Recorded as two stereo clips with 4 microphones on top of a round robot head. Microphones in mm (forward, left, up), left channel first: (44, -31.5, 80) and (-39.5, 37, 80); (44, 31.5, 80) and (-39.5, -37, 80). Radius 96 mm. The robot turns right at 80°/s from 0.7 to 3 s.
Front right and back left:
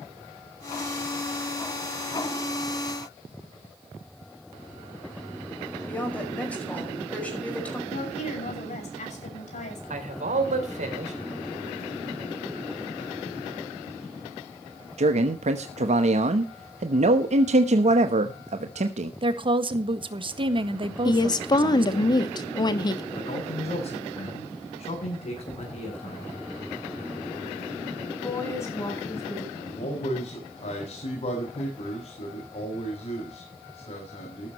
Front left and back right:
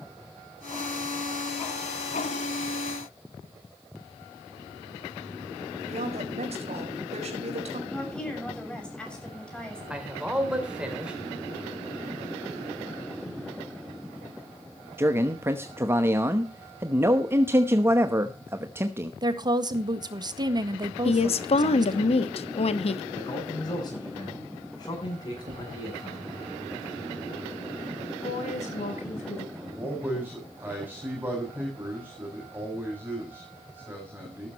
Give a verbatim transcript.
Beyond that next wall, there should be the top. No, either north or west. Ask of Matthias. I have all but finished. Jurgen, Prince of Travalion, had no intention whatever of attempting. Their clothes and boots were steaming, and they both. He is fond of meat when he. Shopping takes plenty of time. Always walking through. Always, I see by the papers that it always is, says Andy.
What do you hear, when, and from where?
5.9 s a woman speaking: 115° right, 5 m
7.9 s a woman speaking: 40° right, 6.5 m
9.9 s a man speaking: 135° left, 3.5 m
15.0 s a man speaking: 150° left, 1.0 m
19.2 s a woman speaking: 175° left, 1.7 m
21.1 s a woman speaking: 10° left, 1.5 m
23.1 s a man speaking: 10° right, 8.5 m
25.5 s a thud: 95° right, 3.5 m
28.2 s a woman speaking: 25° left, 7.5 m
29.6 s a man speaking: 65° right, 6.5 m